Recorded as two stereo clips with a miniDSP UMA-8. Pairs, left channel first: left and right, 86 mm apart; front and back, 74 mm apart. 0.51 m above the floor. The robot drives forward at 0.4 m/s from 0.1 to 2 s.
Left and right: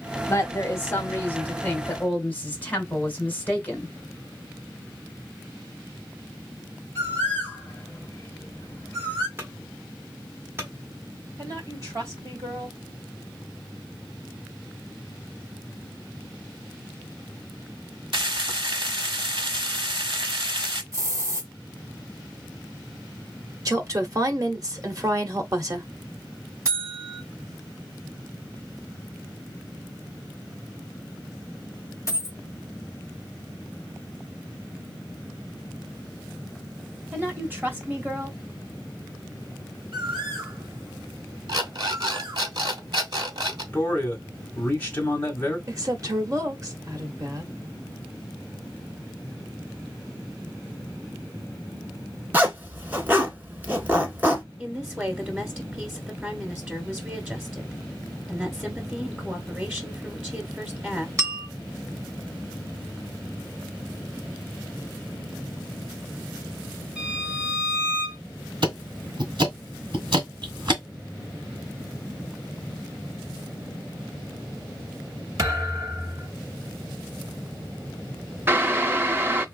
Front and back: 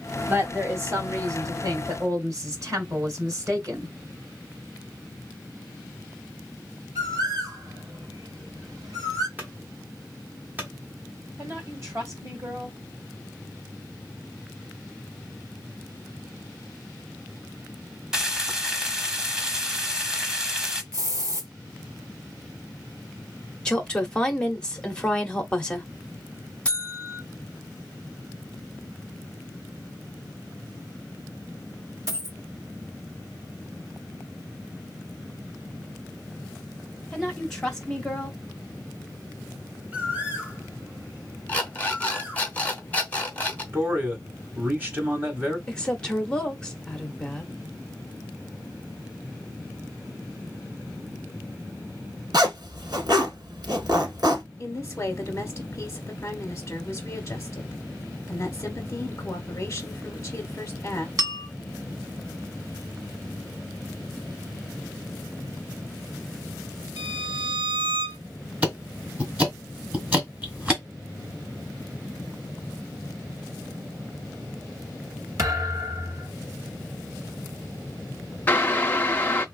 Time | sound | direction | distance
0.3 | a woman speaking | 135° left | 1.0 m
7.0 | a bird | 150° left | 1.3 m
9.4 | a clunk | 130° right | 1.2 m
11.4 | a woman speaking | 130° right | 2.5 m
18.1 | frying | 95° right | 0.7 m
20.9 | a hiss | 140° right | 1.0 m
23.6 | a woman speaking | 75° right | 0.9 m
26.6 | a buzzer | 70° right | 1.3 m
32.1 | a dropped coin | 145° left | 0.8 m
37.1 | a woman speaking | 70° right | 1.0 m
39.9 | a bird | 110° right | 0.8 m
41.5 | an alarm clock | 65° right | 1.0 m
43.7 | a man speaking | 140° left | 1.4 m
45.7 | a woman speaking | 75° right | 0.9 m
52.3 | a zipper | 155° right | 1.1 m
54.6 | a woman speaking | 25° right | 1.3 m
61.2 | a bell | 140° right | 1.8 m
67.0 | a violin | 170° right | 0.6 m
68.6 | ticking | 115° right | 1.7 m
75.4 | a thud | 135° right | 2.0 m
78.5 | boiling | 45° right | 0.5 m